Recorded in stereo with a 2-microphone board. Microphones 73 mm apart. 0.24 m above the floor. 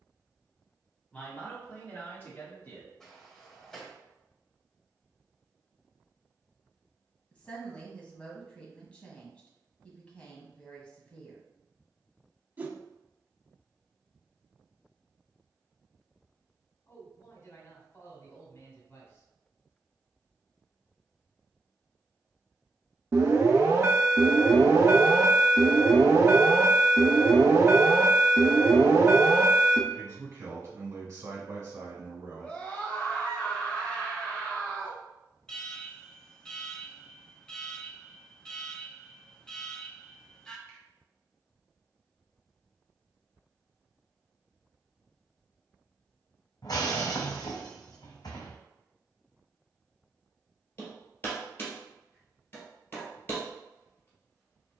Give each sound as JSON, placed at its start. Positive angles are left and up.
{"t": 1.1, "sound": "a man speaking", "side_deg": 20, "distance_m": 1.7}
{"t": 3.0, "sound": "a sliding door", "side_deg": 5, "distance_m": 1.3}
{"t": 7.3, "sound": "a woman speaking", "side_deg": 20, "distance_m": 1.3}
{"t": 12.6, "sound": "a whoosh", "side_deg": -25, "distance_m": 0.6}
{"t": 16.9, "sound": "a man speaking", "side_deg": 35, "distance_m": 1.4}
{"t": 23.1, "sound": "an alarm", "side_deg": -40, "distance_m": 0.8}
{"t": 29.9, "sound": "a man speaking", "side_deg": -35, "distance_m": 1.9}
{"t": 32.4, "sound": "a scream", "side_deg": 20, "distance_m": 1.3}
{"t": 35.5, "sound": "an alarm", "side_deg": 10, "distance_m": 0.6}
{"t": 40.7, "sound": "a finger snap", "side_deg": 25, "distance_m": 1.3}
{"t": 46.6, "sound": "breaking glass", "side_deg": 60, "distance_m": 1.3}
{"t": 50.8, "sound": "hammering", "side_deg": 30, "distance_m": 1.8}